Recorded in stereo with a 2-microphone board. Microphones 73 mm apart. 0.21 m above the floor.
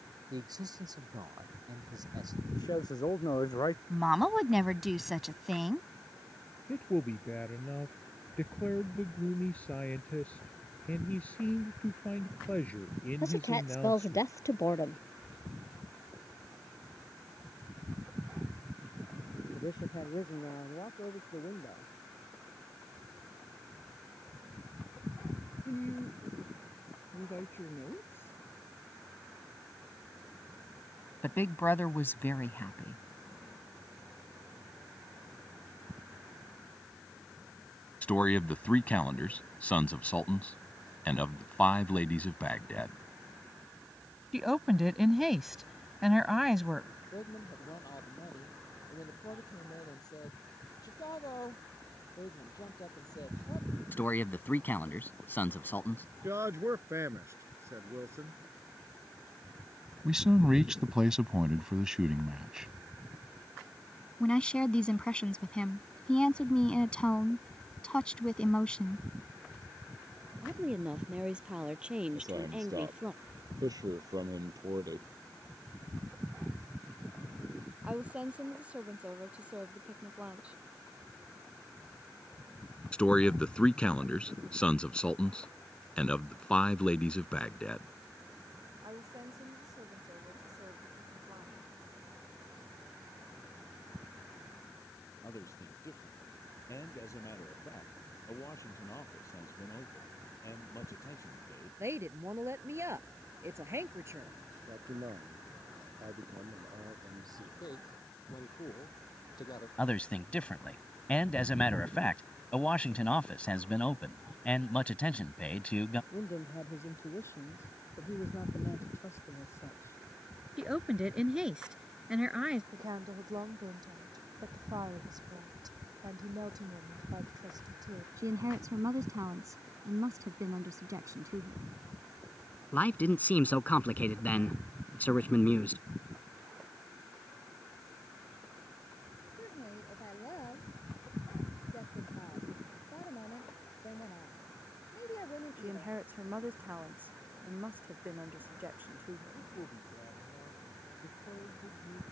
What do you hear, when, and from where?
0.3 s a man speaking: 65° right (ahead or behind)
2.5 s a man speaking: 70° left (ahead or behind)
3.9 s a woman speaking: 5° right (ahead or behind)
6.7 s a man speaking: 20° left (ahead or behind)
13.2 s a woman speaking: 45° left (ahead or behind)
19.5 s a man speaking: 75° left (ahead or behind)
25.6 s a woman speaking: 30° left (ahead or behind)
31.2 s a woman speaking: 30° left (ahead or behind)
38.0 s a man speaking: 20° left (ahead or behind)
44.3 s a woman speaking: 5° right (ahead or behind)
47.1 s a woman speaking: 65° left (ahead or behind)
53.9 s a man speaking: 30° left (ahead or behind)
56.2 s a man speaking: 40° right (ahead or behind)
60.0 s a man speaking: 10° right (ahead or behind)
64.2 s a woman speaking: 15° left (ahead or behind)
70.4 s a woman speaking: 15° right (ahead or behind)
72.1 s a man speaking: 60° right (ahead or behind)
77.8 s a woman speaking: 15° right (ahead or behind)
82.9 s a man speaking: 15° left (ahead or behind)
88.8 s a woman speaking: 55° right (ahead or behind)
95.2 s a man speaking: 45° left (ahead or behind)
101.8 s a woman speaking: 40° right (ahead or behind)
104.7 s a man speaking: 65° right (ahead or behind)
107.6 s a man speaking: 70° left (ahead or behind)
109.8 s a man speaking: 15° left (ahead or behind)
116.1 s a man speaking: 35° left (ahead or behind)
120.6 s a woman speaking: 10° right (ahead or behind)
122.7 s a woman speaking: 65° right (ahead or behind)
128.2 s a woman speaking: 50° right (ahead or behind)
132.7 s a man speaking: 25° left (ahead or behind)
139.4 s a woman speaking: 50° left (ahead or behind)
145.6 s a woman speaking: 25° right (ahead or behind)
149.3 s a man speaking: 70° left (ahead or behind)